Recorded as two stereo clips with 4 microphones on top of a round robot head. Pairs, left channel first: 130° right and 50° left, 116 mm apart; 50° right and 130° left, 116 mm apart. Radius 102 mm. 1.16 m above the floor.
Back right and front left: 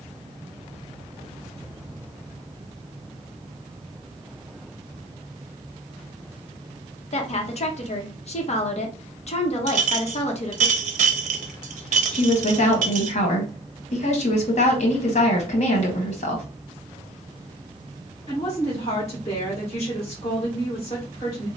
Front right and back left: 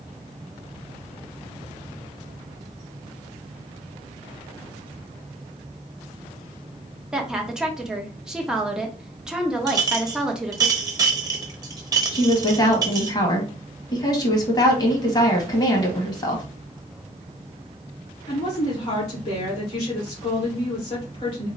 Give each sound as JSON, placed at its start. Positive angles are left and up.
{"t": 7.1, "sound": "a woman speaking", "azimuth_deg": -145, "distance_m": 0.9}
{"t": 9.7, "sound": "a clink", "azimuth_deg": 70, "distance_m": 0.5}
{"t": 12.1, "sound": "a woman speaking", "azimuth_deg": -105, "distance_m": 1.4}
{"t": 18.3, "sound": "a woman speaking", "azimuth_deg": -75, "distance_m": 1.9}